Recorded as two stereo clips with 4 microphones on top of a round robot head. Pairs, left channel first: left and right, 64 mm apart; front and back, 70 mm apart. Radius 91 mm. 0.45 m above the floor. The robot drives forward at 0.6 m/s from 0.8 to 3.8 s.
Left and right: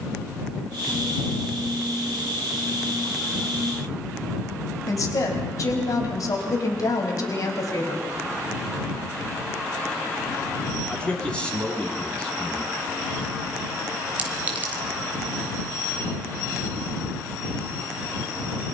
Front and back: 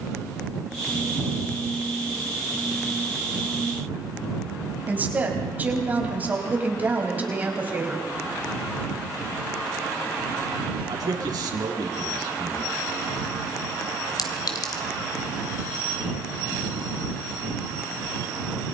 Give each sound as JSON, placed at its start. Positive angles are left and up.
{"t": 4.9, "sound": "a woman speaking", "azimuth_deg": 115, "distance_m": 4.0}
{"t": 10.9, "sound": "a man speaking", "azimuth_deg": 165, "distance_m": 5.5}
{"t": 14.2, "sound": "a clink", "azimuth_deg": -25, "distance_m": 2.5}